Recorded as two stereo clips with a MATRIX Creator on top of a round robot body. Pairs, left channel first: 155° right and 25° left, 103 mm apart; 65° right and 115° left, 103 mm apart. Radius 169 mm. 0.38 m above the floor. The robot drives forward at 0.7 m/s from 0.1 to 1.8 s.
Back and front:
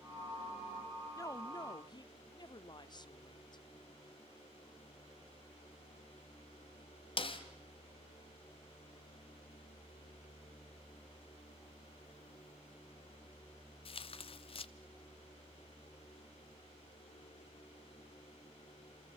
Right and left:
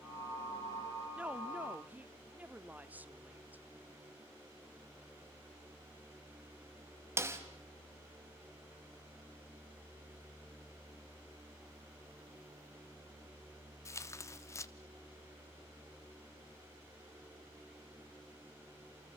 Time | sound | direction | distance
1.2 | a woman speaking | 175° right | 1.2 m
7.2 | a snare drum | 175° left | 2.5 m
13.8 | tearing paper | 130° right | 0.9 m